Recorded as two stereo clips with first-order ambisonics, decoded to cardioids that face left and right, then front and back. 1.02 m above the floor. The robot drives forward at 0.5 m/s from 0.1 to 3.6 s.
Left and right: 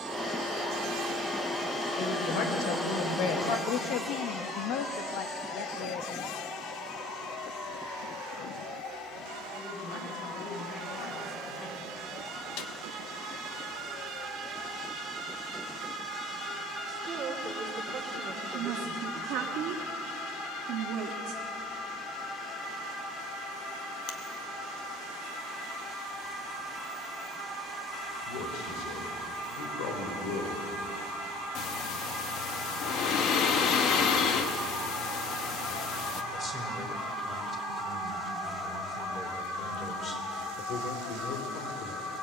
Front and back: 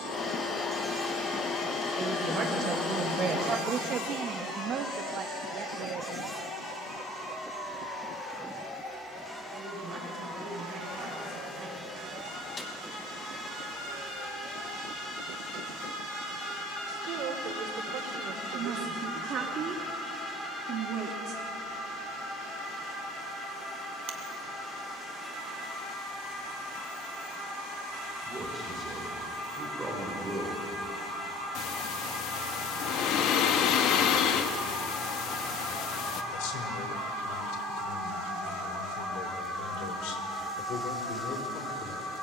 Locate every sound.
2.0 s a woman speaking: 110° left, 4 m; by 3.6 s 120° left, 4.5 m
3.7 s a woman speaking: 125° left, 1.0 m
9.5 s a woman speaking: 135° left, 9 m
12.6 s a snare drum: 75° left, 1.3 m
16.9 s a woman speaking: 155° right, 3 m
18.5 s a woman speaking: 125° right, 1.4 m
24.1 s a finger snap: 135° left, 2 m
28.3 s a man speaking: 100° left, 4 m
31.6 s breathing: 40° left, 1.4 m
36.3 s a man speaking: 20° left, 3.5 m
40.6 s a man speaking: 55° left, 3 m